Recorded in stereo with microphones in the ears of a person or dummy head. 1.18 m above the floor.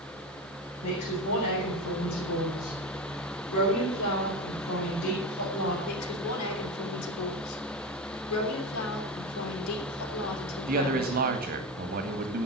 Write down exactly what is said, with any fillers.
Mix with one egg and form into balls. Roll in flour and fry in deep hot lard. Mix with one egg and form into balls. Roll in flour and fry in deep hot lard until The other is larger, but what he would do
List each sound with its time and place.
0.8 s a woman speaking: 50° left (ahead or behind), 4 m
5.8 s a woman speaking: 90° left, 3 m
10.7 s a man speaking: 45° right (ahead or behind), 1.7 m